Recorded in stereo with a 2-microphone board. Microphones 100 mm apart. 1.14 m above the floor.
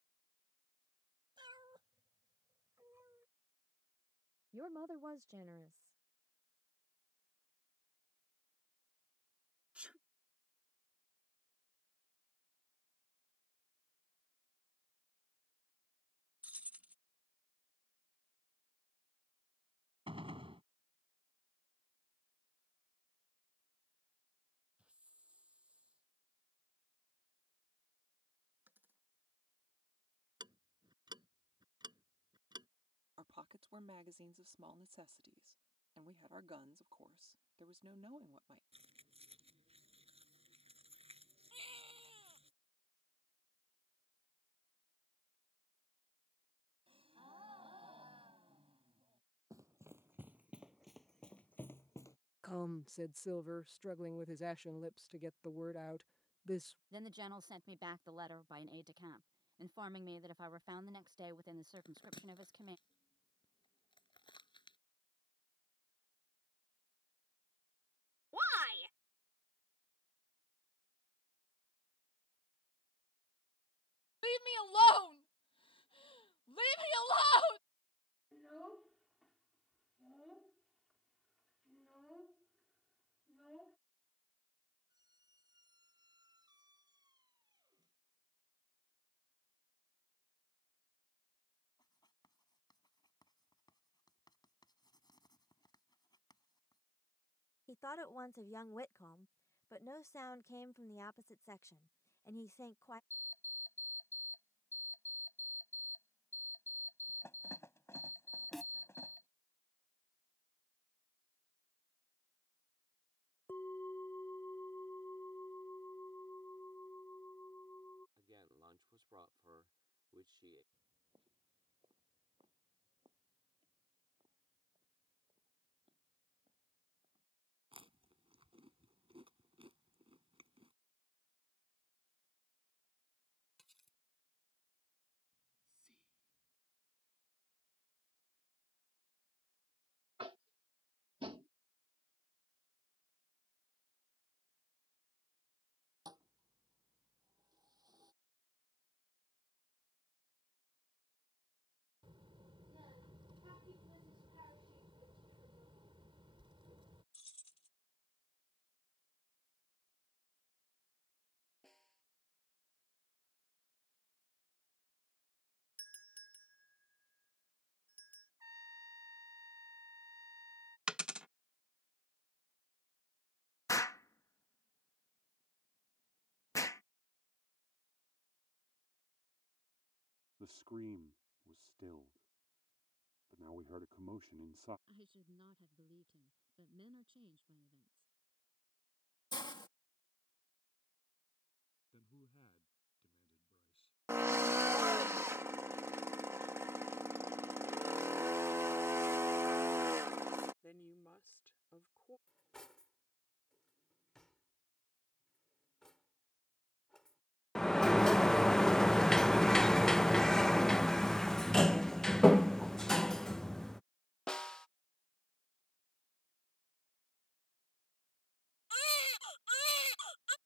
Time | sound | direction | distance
1.4 | a cat meowing | 50° right (ahead or behind) | ?
4.5 | a woman speaking | 30° right (ahead or behind) | ?
9.8 | a sneeze | 10° right (ahead or behind) | ?
16.4 | keys jangling | 15° right (ahead or behind) | ?
20.1 | a gunshot | 65° right (ahead or behind) | ?
24.8 | a hiss | 10° right (ahead or behind) | ?
28.7 | a dropped coin | 20° right (ahead or behind) | ?
30.4 | ticking | 45° right (ahead or behind) | ?
33.2 | a woman speaking | 75° right (ahead or behind) | ?
38.7 | keys jangling | 80° right | ?
41.5 | a baby crying | 65° right (ahead or behind) | ?
46.9 | a gasp | 65° right (ahead or behind) | ?
49.5 | running footsteps | 35° right (ahead or behind) | ?
52.4 | a woman speaking | centre (ahead or behind) | ?
56.9 | a woman speaking | 45° right (ahead or behind) | ?
61.8 | a bell | 50° left (ahead or behind) | ?
68.3 | a shout | 25° right (ahead or behind) | ?
74.2 | a shout | 60° left (ahead or behind) | ?
78.3 | a child speaking | centre (ahead or behind) | ?
84.9 | a squeak | 45° right (ahead or behind) | ?
91.8 | writing | 45° left (ahead or behind) | ?
97.7 | a woman speaking | 25° left (ahead or behind) | ?
103.1 | an alarm clock | 25° left (ahead or behind) | ?
108.5 | a snare drum | centre (ahead or behind) | ?
113.5 | a bell | 20° left (ahead or behind) | ?
118.2 | a man speaking | 50° right (ahead or behind) | ?
120.7 | footsteps | 60° right (ahead or behind) | ?
127.7 | chewing | 65° right (ahead or behind) | ?
133.6 | cutlery clinking | centre (ahead or behind) | ?
135.3 | whispering | 5° right (ahead or behind) | ?
140.2 | tapping | 65° right (ahead or behind) | ?
146.1 | a thud | 40° right (ahead or behind) | ?
152.0 | a child speaking | 60° right (ahead or behind) | ?
157.1 | keys jangling | 80° left | ?
161.6 | a snare drum | 5° left (ahead or behind) | ?
165.8 | a doorbell | 15° left (ahead or behind) | ?
168.4 | a trumpet | 35° right (ahead or behind) | ?
170.9 | a dropped coin | 10° right (ahead or behind) | ?
173.7 | an explosion | 35° left (ahead or behind) | ?
180.4 | a man speaking | 80° right | ?
184.9 | a woman speaking | 60° right (ahead or behind) | ?
189.3 | a hiss | 50° left (ahead or behind) | ?
191.9 | a man speaking | 70° left (ahead or behind) | ?
194.1 | a drill | 25° right (ahead or behind) | ?
200.6 | a woman speaking | 20° left (ahead or behind) | ?
202.3 | cutlery clinking | 5° left (ahead or behind) | ?
207.6 | a sliding door | 5° left (ahead or behind) | ?
214.3 | a snare drum | 10° left (ahead or behind) | ?
218.7 | a baby crying | 80° left | ?